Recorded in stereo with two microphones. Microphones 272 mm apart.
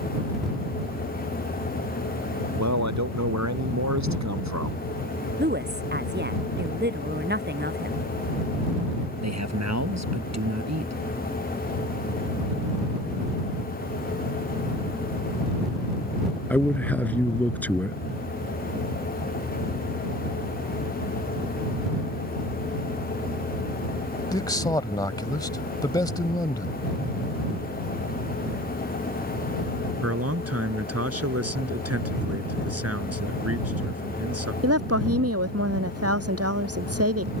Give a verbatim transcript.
Well, I don't know where any more is to come from. Louis, as yet, knew little or nothing of him. They have mouths, but do not eat. I would have you look to it. Dick sought an oculist, the best in London. For a long time, Natasha listened attentively to the sounds that reached her from inside. He left Bohemia with more than a thousand dollars in savings.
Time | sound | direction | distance
2.6 | a man speaking | 80° right | ?
5.4 | a woman speaking | 40° right (ahead or behind) | ?
9.2 | a man speaking | 75° right (ahead or behind) | ?
16.5 | a man speaking | 5° left (ahead or behind) | ?
24.3 | a man speaking | 15° left (ahead or behind) | ?
30.0 | a man speaking | 60° right (ahead or behind) | ?
34.6 | a woman speaking | 60° right (ahead or behind) | ?